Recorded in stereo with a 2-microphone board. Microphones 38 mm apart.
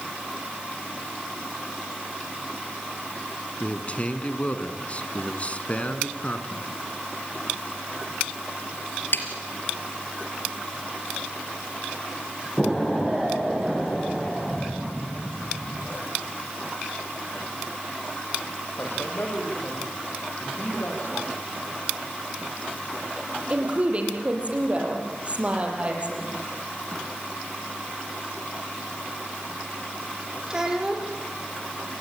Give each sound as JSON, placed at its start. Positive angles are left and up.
{"t": 3.6, "sound": "a man speaking", "side_deg": 35, "distance_m": 2.0}
{"t": 9.1, "sound": "a snare drum", "side_deg": 60, "distance_m": 3.5}
{"t": 12.6, "sound": "an explosion", "side_deg": 5, "distance_m": 7.5}
{"t": 18.8, "sound": "a man speaking", "side_deg": 65, "distance_m": 7.0}
{"t": 23.5, "sound": "a woman speaking", "side_deg": -35, "distance_m": 6.0}
{"t": 30.5, "sound": "a child speaking", "side_deg": -20, "distance_m": 5.5}